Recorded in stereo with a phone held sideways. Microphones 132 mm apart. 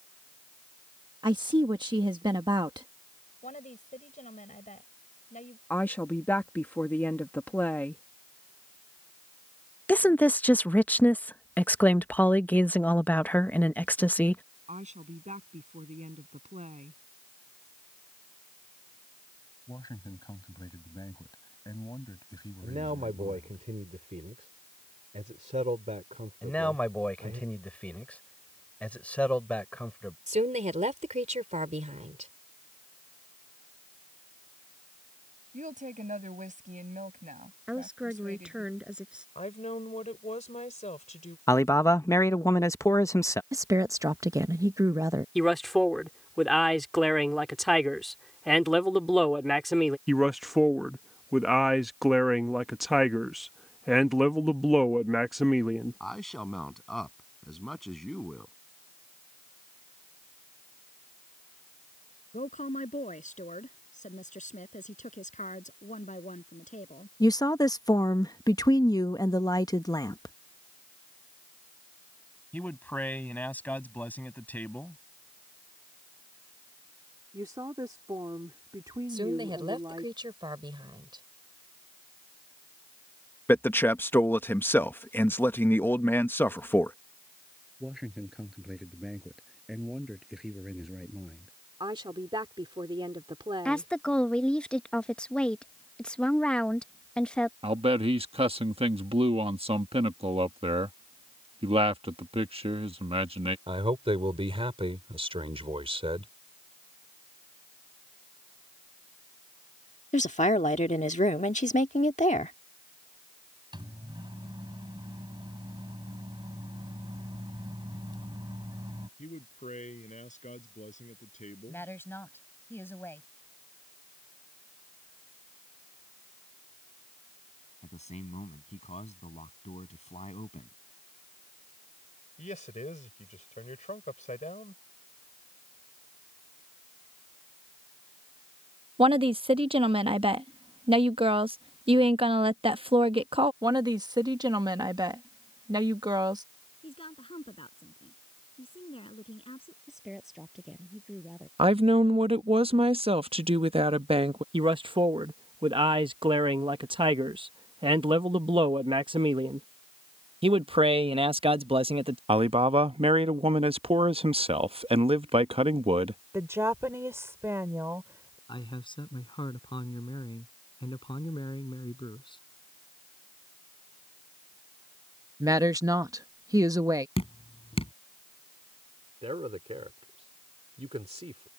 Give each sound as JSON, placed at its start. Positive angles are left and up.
{"t": 1.2, "sound": "a woman speaking", "side_deg": -35}
{"t": 3.4, "sound": "a woman speaking", "side_deg": 75}
{"t": 5.7, "sound": "a woman speaking", "side_deg": 15}
{"t": 9.9, "sound": "a woman speaking", "side_deg": 15}
{"t": 14.7, "sound": "a woman speaking", "side_deg": -65}
{"t": 19.7, "sound": "a man speaking", "side_deg": 30}
{"t": 22.6, "sound": "a man speaking", "side_deg": -75}
{"t": 26.4, "sound": "a man speaking", "side_deg": 10}
{"t": 30.3, "sound": "a woman speaking", "side_deg": -70}
{"t": 35.5, "sound": "a woman speaking", "side_deg": -85}
{"t": 37.7, "sound": "a woman speaking", "side_deg": -10}
{"t": 39.4, "sound": "a woman speaking", "side_deg": 65}
{"t": 41.5, "sound": "a man speaking", "side_deg": 25}
{"t": 43.5, "sound": "a woman speaking", "side_deg": -25}
{"t": 45.4, "sound": "a man speaking", "side_deg": 0}
{"t": 50.1, "sound": "a man speaking", "side_deg": 0}
{"t": 56.0, "sound": "a man speaking", "side_deg": 0}
{"t": 62.3, "sound": "a woman speaking", "side_deg": 75}
{"t": 67.2, "sound": "a woman speaking", "side_deg": 30}
{"t": 72.5, "sound": "a man speaking", "side_deg": 10}
{"t": 77.3, "sound": "a woman speaking", "side_deg": -30}
{"t": 79.1, "sound": "a woman speaking", "side_deg": -35}
{"t": 83.5, "sound": "a man speaking", "side_deg": 15}
{"t": 87.8, "sound": "a man speaking", "side_deg": 0}
{"t": 91.8, "sound": "a woman speaking", "side_deg": -40}
{"t": 93.7, "sound": "a woman speaking", "side_deg": 10}
{"t": 97.6, "sound": "a man speaking", "side_deg": -45}
{"t": 103.7, "sound": "a man speaking", "side_deg": -50}
{"t": 110.1, "sound": "a woman speaking", "side_deg": 70}
{"t": 113.7, "sound": "a microwave", "side_deg": -35}
{"t": 119.2, "sound": "a man speaking", "side_deg": 70}
{"t": 121.7, "sound": "a woman speaking", "side_deg": 20}
{"t": 127.8, "sound": "a man speaking", "side_deg": 60}
{"t": 132.4, "sound": "a man speaking", "side_deg": 75}
{"t": 139.0, "sound": "a woman speaking", "side_deg": -45}
{"t": 143.6, "sound": "a woman speaking", "side_deg": -30}
{"t": 146.8, "sound": "a woman speaking", "side_deg": 45}
{"t": 149.9, "sound": "a woman speaking", "side_deg": -5}
{"t": 151.6, "sound": "a woman speaking", "side_deg": -45}
{"t": 154.5, "sound": "a man speaking", "side_deg": -40}
{"t": 160.4, "sound": "a man speaking", "side_deg": -45}
{"t": 162.3, "sound": "a man speaking", "side_deg": -50}
{"t": 166.3, "sound": "a woman speaking", "side_deg": -20}
{"t": 168.5, "sound": "a man speaking", "side_deg": 40}
{"t": 175.4, "sound": "a woman speaking", "side_deg": -25}
{"t": 177.2, "sound": "dripping", "side_deg": 50}
{"t": 179.2, "sound": "a man speaking", "side_deg": -50}